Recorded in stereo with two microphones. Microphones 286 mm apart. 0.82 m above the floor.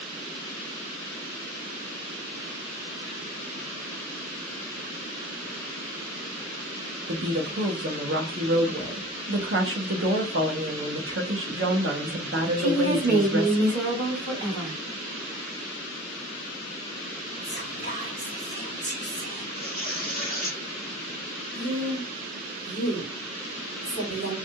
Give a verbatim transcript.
The beat of hooves on the rocky roadway, the crash of the door falling in when the Turkish gendarmes have battered away to his rescue. He has made me miserable forever. Sometimes the things you say. You, you, said the young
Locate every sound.
7.1 s a woman speaking: 50° right (ahead or behind), 0.8 m
12.6 s a woman speaking: 65° right (ahead or behind), 1.9 m
17.4 s whispering: 25° left (ahead or behind), 0.9 m
19.6 s tearing paper: 30° left (ahead or behind), 1.0 m
21.5 s a woman speaking: 60° right (ahead or behind), 2 m